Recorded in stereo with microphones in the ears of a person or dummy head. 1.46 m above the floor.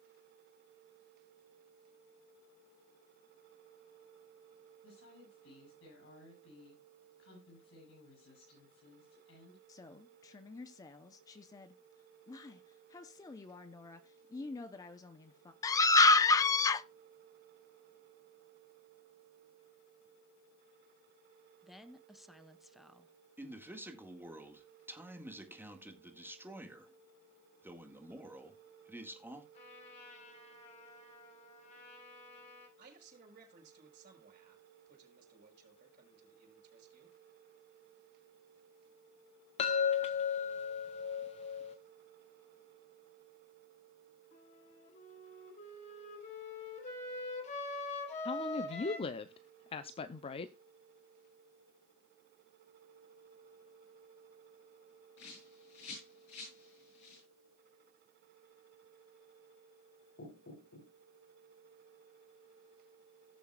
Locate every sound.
4.8 s a woman speaking: 75° left (ahead or behind), 9 m
9.7 s a woman speaking: 25° left (ahead or behind), 0.7 m
15.6 s a scream: 25° left (ahead or behind), 0.6 m
21.6 s a woman speaking: 5° left (ahead or behind), 1.0 m
23.4 s a man speaking: 10° right (ahead or behind), 1.8 m
29.5 s a trumpet: 45° left (ahead or behind), 3 m
32.8 s a man speaking: 60° right (ahead or behind), 5 m
39.6 s a chime: 40° left (ahead or behind), 0.8 m
44.3 s a flute: 50° left (ahead or behind), 3 m
48.2 s a woman speaking: 30° left (ahead or behind), 0.5 m
55.2 s a bird: 85° left, 8.5 m
60.2 s knocking: 70° left (ahead or behind), 8.5 m